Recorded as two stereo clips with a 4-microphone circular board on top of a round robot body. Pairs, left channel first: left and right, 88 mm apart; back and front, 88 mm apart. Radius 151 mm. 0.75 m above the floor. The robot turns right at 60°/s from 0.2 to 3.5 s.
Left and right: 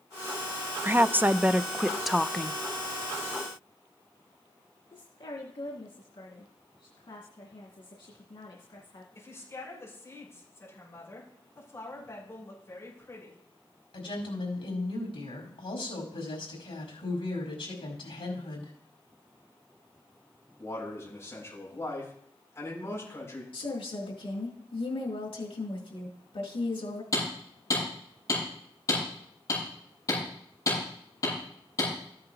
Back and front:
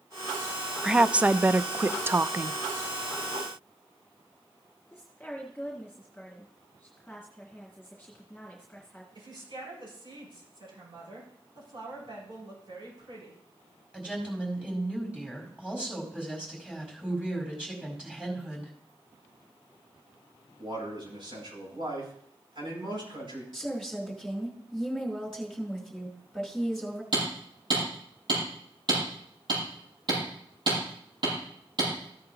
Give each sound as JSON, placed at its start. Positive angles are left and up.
{"t": 0.8, "sound": "a woman speaking", "azimuth_deg": -75, "distance_m": 0.5}
{"t": 4.9, "sound": "a woman speaking", "azimuth_deg": 100, "distance_m": 2.0}
{"t": 9.2, "sound": "a woman speaking", "azimuth_deg": 30, "distance_m": 7.5}
{"t": 13.9, "sound": "a woman speaking", "azimuth_deg": 80, "distance_m": 5.0}
{"t": 20.6, "sound": "a man speaking", "azimuth_deg": 30, "distance_m": 8.0}
{"t": 23.5, "sound": "a woman speaking", "azimuth_deg": 90, "distance_m": 4.5}
{"t": 27.1, "sound": "hammering", "azimuth_deg": 35, "distance_m": 8.5}